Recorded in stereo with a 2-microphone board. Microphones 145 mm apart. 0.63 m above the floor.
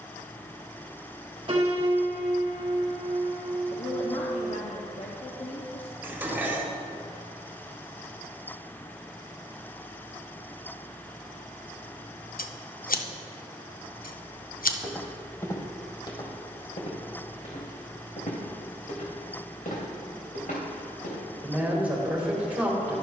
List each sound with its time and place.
1.5 s a piano: 35° right (ahead or behind), 1.2 m
3.7 s a woman speaking: 45° left (ahead or behind), 0.9 m
6.0 s dishes clattering: 15° right (ahead or behind), 1.2 m
12.4 s scissors: 75° left (ahead or behind), 0.5 m
14.8 s footsteps: 5° left (ahead or behind), 1.3 m; by 21.2 s 70° left (ahead or behind), 3.5 m
21.4 s a man speaking: 10° right (ahead or behind), 2.5 m